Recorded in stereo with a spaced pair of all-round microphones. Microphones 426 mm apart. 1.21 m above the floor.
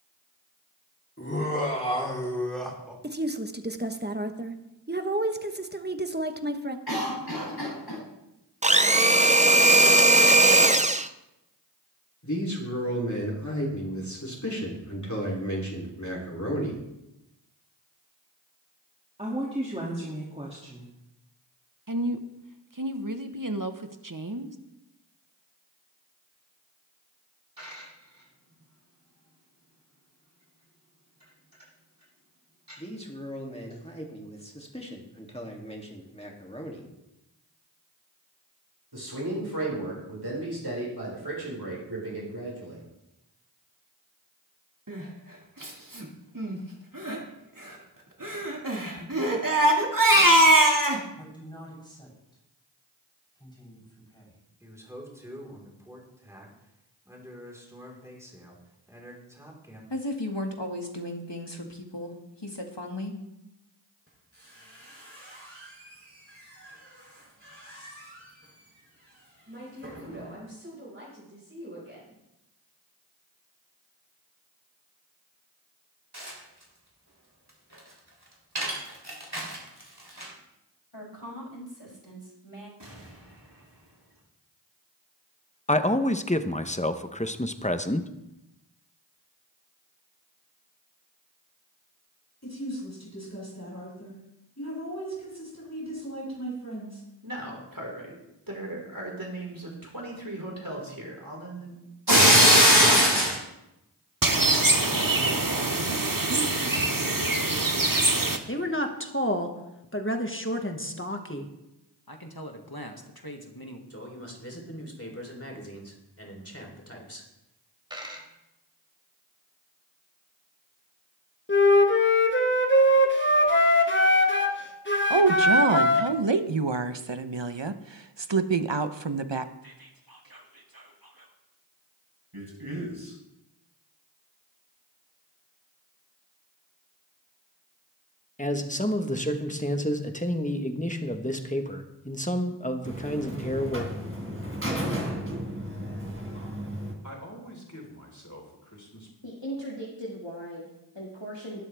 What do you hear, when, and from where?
1.2 s laughter: 30° left (ahead or behind), 3 m; by 2.9 s 5° right (ahead or behind), 4.5 m
3.0 s a woman speaking: 25° right (ahead or behind), 1.1 m
6.9 s a cough: 60° left (ahead or behind), 10 m
8.6 s a blender: 15° right (ahead or behind), 0.6 m
12.2 s a man speaking: 40° left (ahead or behind), 3.5 m
19.2 s a woman speaking: 15° right (ahead or behind), 2.5 m
21.9 s a woman speaking: 45° right (ahead or behind), 1.1 m
27.6 s a dropped coin: 50° right (ahead or behind), 8 m
32.8 s a man speaking: 15° left (ahead or behind), 2.5 m
38.9 s a man speaking: 65° right (ahead or behind), 5.5 m
44.9 s crying: 50° right (ahead or behind), 2 m
51.1 s a woman speaking: 10° left (ahead or behind), 8.5 m
54.6 s a man speaking: 5° right (ahead or behind), 4 m
59.9 s a woman speaking: 75° left (ahead or behind), 2 m
64.1 s a squeak: 30° right (ahead or behind), 6.5 m
69.5 s a woman speaking: 30° right (ahead or behind), 5.5 m
76.1 s dishes clattering: 60° right (ahead or behind), 3.5 m
80.9 s a woman speaking: 85° left, 7 m
82.8 s an explosion: 70° right (ahead or behind), 9 m
85.7 s a man speaking: 15° left (ahead or behind), 0.8 m
92.4 s a woman speaking: 40° left (ahead or behind), 8.5 m
97.2 s a man speaking: 50° right (ahead or behind), 4.5 m
102.1 s breaking glass: 60° right (ahead or behind), 9 m
104.2 s a bird: 50° right (ahead or behind), 1.1 m
108.5 s a woman speaking: 30° left (ahead or behind), 1.6 m
112.1 s a man speaking: 55° left (ahead or behind), 1.9 m
113.9 s a man speaking: 35° left (ahead or behind), 3.5 m
117.9 s a dropped coin: 10° right (ahead or behind), 2 m
121.5 s a flute: 25° left (ahead or behind), 1.2 m
125.1 s a woman speaking: 85° right, 0.9 m
129.6 s whispering: 55° right (ahead or behind), 2.5 m
132.3 s a man speaking: 65° right (ahead or behind), 9.5 m
138.4 s a man speaking: 15° left (ahead or behind), 1.2 m
142.8 s a buzzer: 30° right (ahead or behind), 3 m
147.0 s a man speaking: 40° left (ahead or behind), 4 m
149.2 s a woman speaking: 85° left, 2 m